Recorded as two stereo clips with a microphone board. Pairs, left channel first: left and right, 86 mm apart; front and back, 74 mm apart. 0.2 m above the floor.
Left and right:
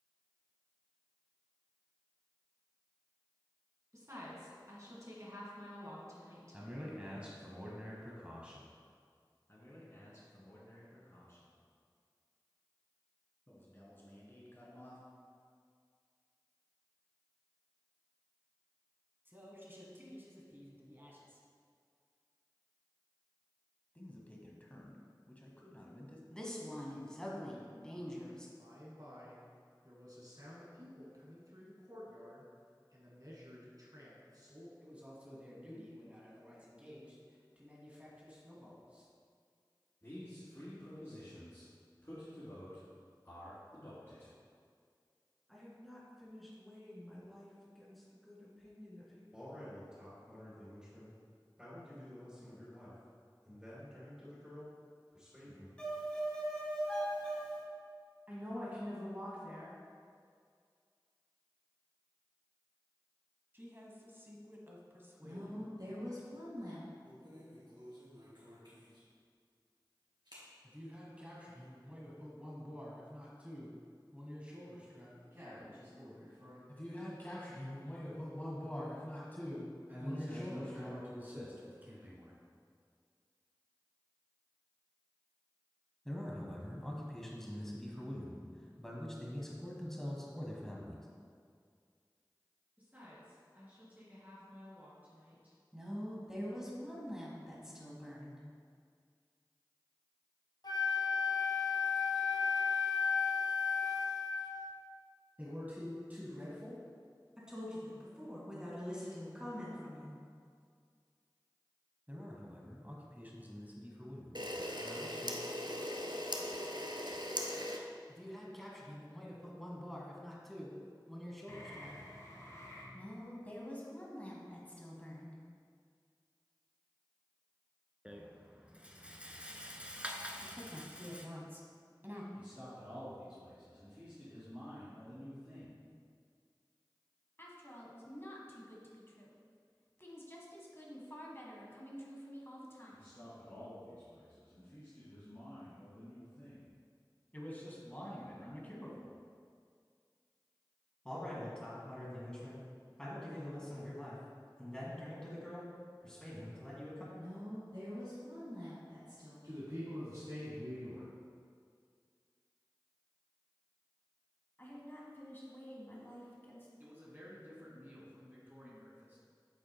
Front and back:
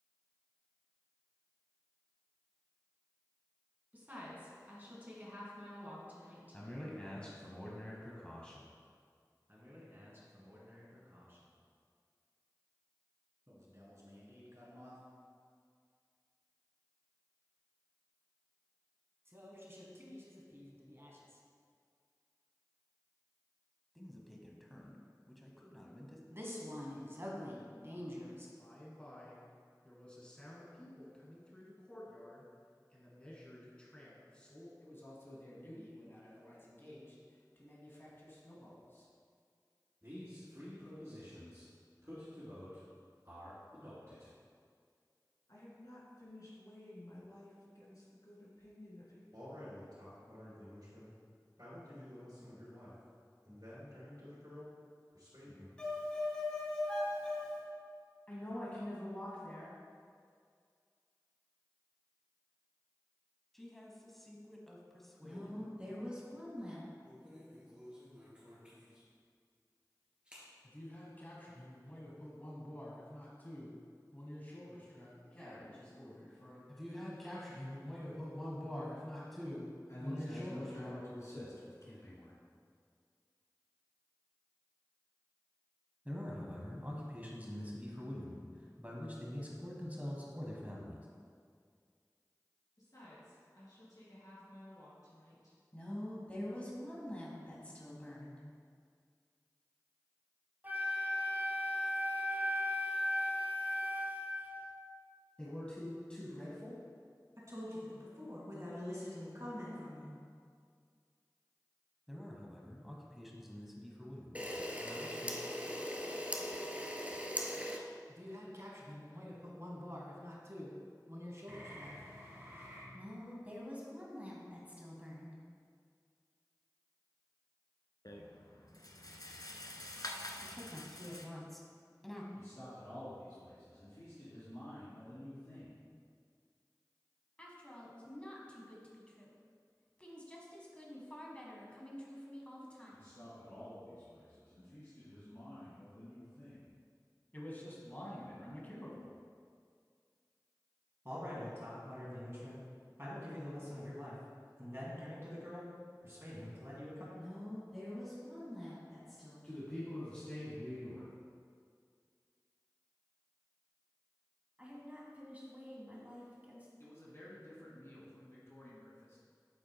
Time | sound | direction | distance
3.9 | a woman speaking | 120° right | 1.9 m
6.5 | a man speaking | 45° right | 1.0 m
9.5 | a man speaking | 130° left | 2 m
13.5 | a man speaking | 145° left | 2.0 m
19.2 | a man speaking | 140° right | 1.4 m
23.9 | a man speaking | 85° left | 1.0 m
26.3 | a woman speaking | 165° left | 1.2 m
28.6 | a man speaking | 70° right | 2.0 m
34.8 | a man speaking | 25° right | 1.8 m
40.0 | a man speaking | 140° left | 3 m
45.5 | a woman speaking | straight ahead | 2.5 m
49.3 | a man speaking | 170° right | 2.5 m
55.8 | a violin | 45° left | 1.3 m
58.3 | a woman speaking | 45° right | 1.2 m
63.5 | a woman speaking | 80° right | 1.1 m
65.2 | a woman speaking | 105° right | 2.5 m
67.0 | keys jangling | 105° right | 2.5 m
70.6 | a man speaking | 30° right | 1.3 m
75.2 | a woman speaking | 55° right | 2.0 m
76.7 | a man speaking | 85° left | 1.4 m
79.9 | a man speaking | 30° right | 3 m
86.0 | a man speaking | 170° left | 1.2 m
92.8 | a woman speaking | 25° right | 2.5 m
95.7 | a woman speaking | 20° right | 1.7 m
100.6 | a flute | 115° left | 0.6 m
105.4 | a man speaking | 55° right | 1.4 m
107.4 | a woman speaking | 165° right | 2 m
112.1 | a man speaking | 95° right | 1.0 m
114.3 | a camera shutter | 110° right | 0.8 m
118.1 | a man speaking | 175° left | 1.3 m
121.5 | a bird | 130° left | 1.7 m
122.9 | a woman speaking | 140° left | 1.3 m
128.1 | a rattle | 15° right | 0.7 m
130.4 | a woman speaking | 80° right | 1.0 m
132.3 | a man speaking | 25° right | 2.5 m
137.4 | a woman speaking | 60° left | 1.3 m
142.9 | a man speaking | 40° left | 2 m
147.3 | a man speaking | 40° left | 1.5 m
151.1 | a man speaking | 165° left | 1.8 m
157.2 | a woman speaking | 90° right | 2.5 m
159.4 | a man speaking | 65° right | 2.5 m
164.6 | a woman speaking | 130° left | 1.9 m
166.8 | a man speaking | 35° right | 2.5 m